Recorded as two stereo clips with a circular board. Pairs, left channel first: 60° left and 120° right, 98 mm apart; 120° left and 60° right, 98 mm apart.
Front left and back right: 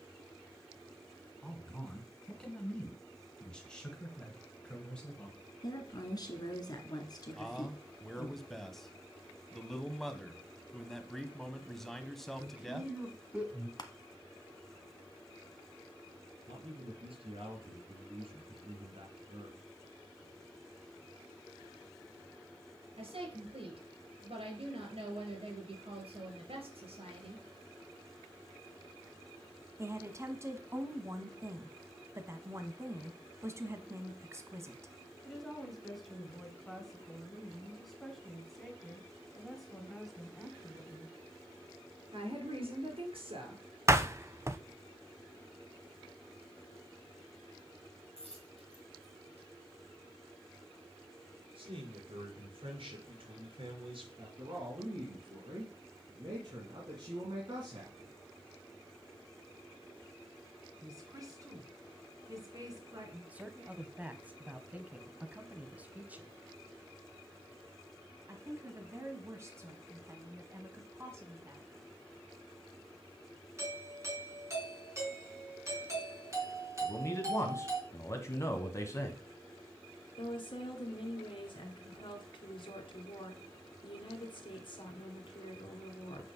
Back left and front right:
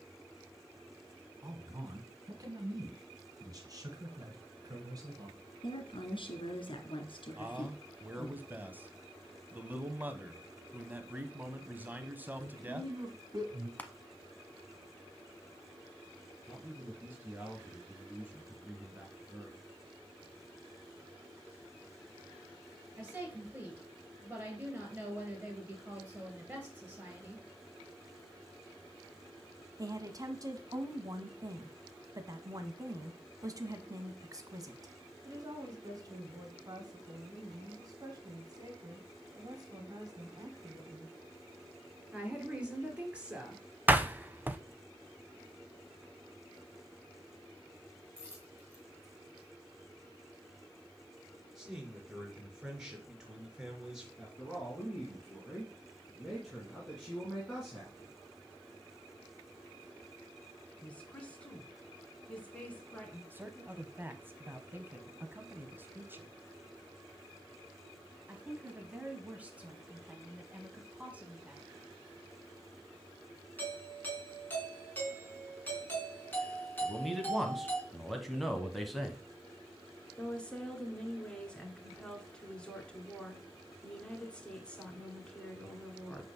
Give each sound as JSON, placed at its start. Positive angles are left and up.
{"t": 1.4, "sound": "a man speaking", "azimuth_deg": -20, "distance_m": 2.0}
{"t": 5.6, "sound": "a woman speaking", "azimuth_deg": 100, "distance_m": 2.0}
{"t": 7.3, "sound": "a man speaking", "azimuth_deg": -25, "distance_m": 1.0}
{"t": 12.4, "sound": "a man speaking", "azimuth_deg": -45, "distance_m": 1.8}
{"t": 13.8, "sound": "crushing", "azimuth_deg": 55, "distance_m": 1.0}
{"t": 16.5, "sound": "a man speaking", "azimuth_deg": -130, "distance_m": 4.0}
{"t": 23.0, "sound": "a woman speaking", "azimuth_deg": -135, "distance_m": 3.5}
{"t": 29.8, "sound": "a woman speaking", "azimuth_deg": -80, "distance_m": 1.2}
{"t": 35.2, "sound": "a woman speaking", "azimuth_deg": -30, "distance_m": 2.0}
{"t": 42.1, "sound": "a woman speaking", "azimuth_deg": -135, "distance_m": 3.0}
{"t": 43.9, "sound": "a door slam", "azimuth_deg": -110, "distance_m": 0.8}
{"t": 48.2, "sound": "a dropped coin", "azimuth_deg": -125, "distance_m": 3.0}
{"t": 51.5, "sound": "a man speaking", "azimuth_deg": -140, "distance_m": 4.0}
{"t": 54.2, "sound": "a man speaking", "azimuth_deg": -150, "distance_m": 2.5}
{"t": 60.8, "sound": "a woman speaking", "azimuth_deg": -165, "distance_m": 2.5}
{"t": 63.3, "sound": "a man speaking", "azimuth_deg": -75, "distance_m": 1.0}
{"t": 68.3, "sound": "a woman speaking", "azimuth_deg": -115, "distance_m": 1.7}
{"t": 73.6, "sound": "a doorbell", "azimuth_deg": -175, "distance_m": 3.0}
{"t": 76.8, "sound": "a man speaking", "azimuth_deg": 30, "distance_m": 1.4}
{"t": 80.2, "sound": "a woman speaking", "azimuth_deg": 40, "distance_m": 2.5}